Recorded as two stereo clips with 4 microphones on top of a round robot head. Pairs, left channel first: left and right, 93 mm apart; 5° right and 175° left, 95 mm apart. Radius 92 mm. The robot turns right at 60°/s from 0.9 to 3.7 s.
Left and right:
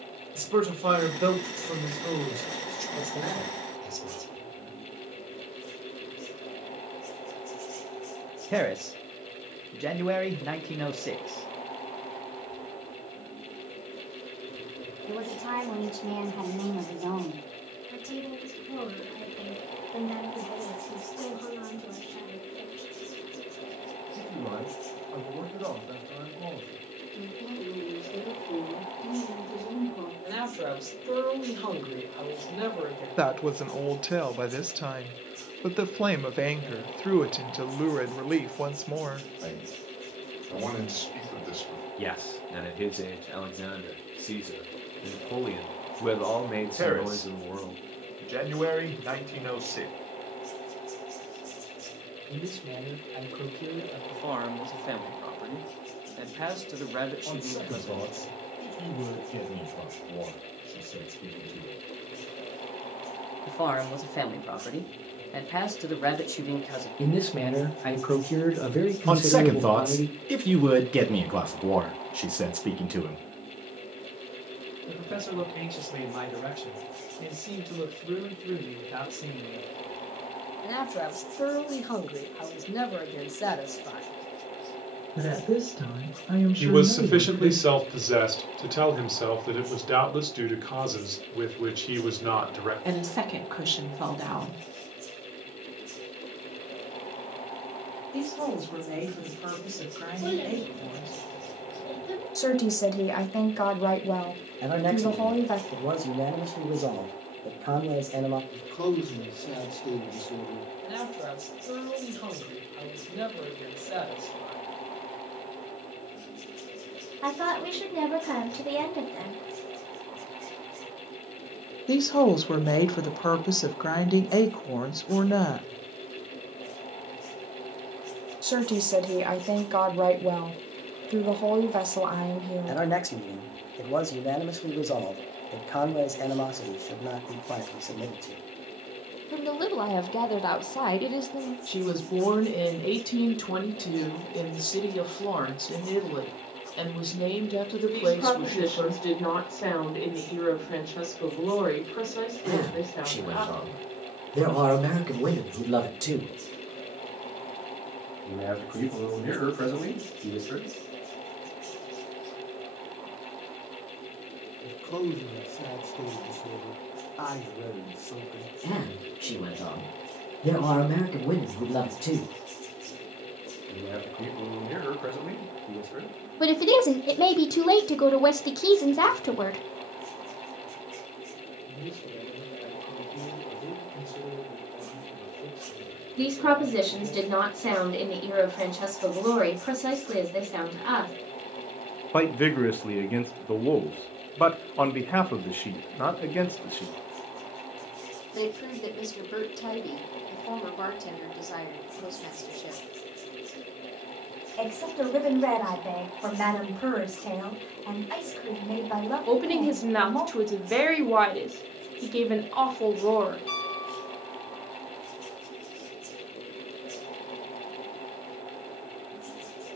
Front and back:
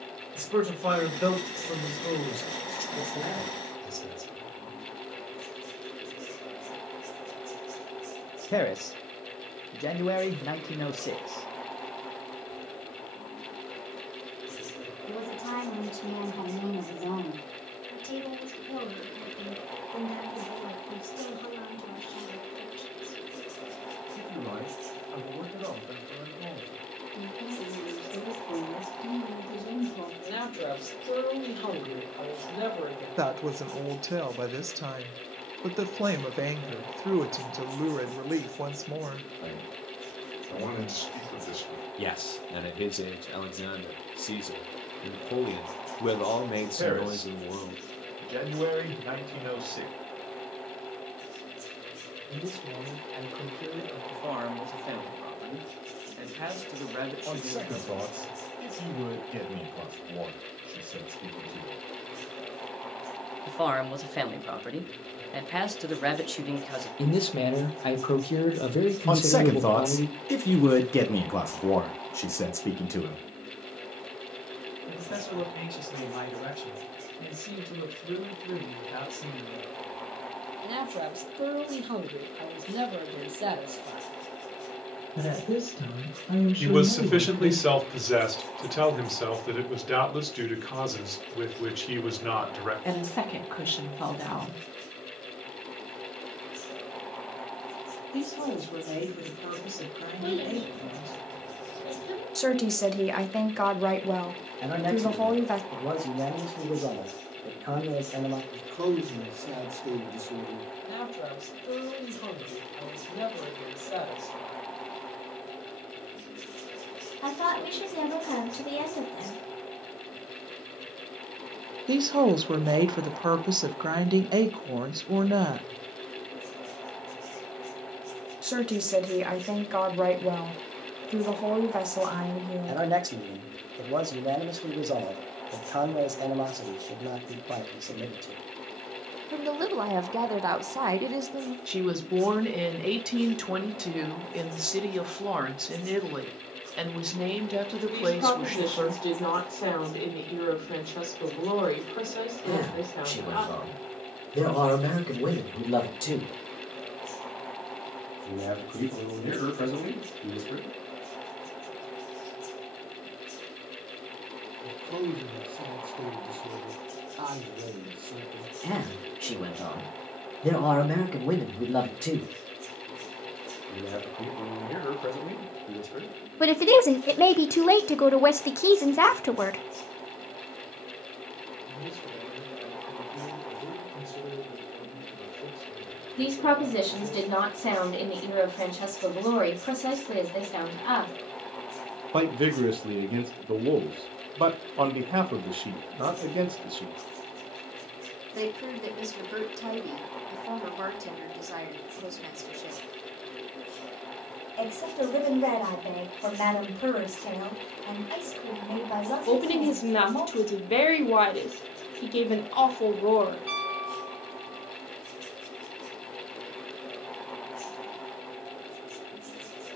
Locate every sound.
0.3 s a man speaking: 110° right, 1.3 m; by 2.9 s 10° left, 1.3 m
3.0 s a man speaking: 90° right, 1.5 m; by 4.3 s 45° right, 1.5 m
8.5 s a man speaking: 10° right, 0.5 m
15.1 s a woman speaking: 45° right, 1.4 m
17.9 s a woman speaking: 25° left, 2.5 m
24.1 s a man speaking: 120° right, 1.4 m
27.1 s a woman speaking: 30° left, 2.5 m
30.2 s a man speaking: 40° right, 1.7 m
33.2 s a woman speaking: 160° right, 0.5 m
39.4 s a man speaking: 20° right, 2 m
42.0 s a man speaking: 15° left, 0.6 m
46.8 s a man speaking: 150° right, 1.3 m
52.3 s a man speaking: 105° right, 1.1 m
54.1 s a man speaking: 130° right, 1.0 m
57.2 s a man speaking: 95° left, 1.4 m
63.5 s a man speaking: 80° left, 0.8 m
67.0 s a man speaking: 15° left, 0.8 m
69.1 s a man speaking: 25° right, 0.7 m
74.9 s a man speaking: 50° right, 1.8 m
80.6 s a man speaking: 145° left, 0.6 m
85.2 s a woman speaking: 35° right, 2.5 m
86.6 s a man speaking: 100° right, 1.2 m
92.8 s a woman speaking: 65° right, 1.1 m
98.1 s a woman speaking: 25° right, 2.5 m
100.2 s a child speaking: 25° left, 2.5 m
102.3 s a woman speaking: 75° left, 1.0 m
104.6 s a man speaking: 105° right, 0.7 m
108.5 s a man speaking: 115° left, 1.3 m
110.8 s a man speaking: 60° right, 1.5 m
117.2 s a woman speaking: 25° right, 1.7 m
121.9 s a woman speaking: 130° left, 0.6 m
128.4 s a woman speaking: 105° right, 0.9 m
132.7 s a man speaking: 140° left, 1.0 m
139.3 s a woman speaking: 120° left, 0.6 m
141.7 s a woman speaking: 90° left, 1.1 m
147.9 s a woman speaking: 30° left, 1.7 m
152.4 s a man speaking: 40° right, 2.0 m
158.2 s a man speaking: 10° left, 2.5 m
164.6 s a man speaking: 150° left, 1.0 m
168.6 s a man speaking: 65° left, 1.1 m
173.7 s a man speaking: 25° right, 1.0 m
176.4 s a woman speaking: 50° left, 0.5 m
181.7 s a man speaking: 25° left, 1.9 m
186.2 s a woman speaking: 40° right, 2 m
192.1 s a man speaking: 160° left, 0.6 m
198.3 s a woman speaking: 125° left, 1.2 m
204.6 s a woman speaking: 5° left, 2 m
209.3 s a woman speaking: 5° right, 0.8 m
213.5 s a piano: 100° left, 1.2 m